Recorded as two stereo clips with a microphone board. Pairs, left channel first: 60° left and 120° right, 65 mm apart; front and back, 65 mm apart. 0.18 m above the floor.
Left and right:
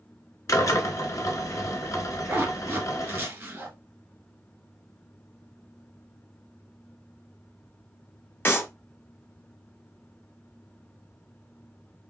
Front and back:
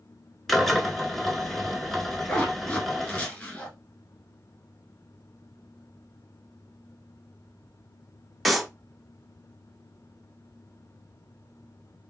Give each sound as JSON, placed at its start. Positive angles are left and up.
{"t": 0.5, "sound": "a drill", "azimuth_deg": 90, "distance_m": 0.9}
{"t": 2.3, "sound": "a zipper", "azimuth_deg": -65, "distance_m": 1.1}
{"t": 8.4, "sound": "a clap", "azimuth_deg": 90, "distance_m": 0.9}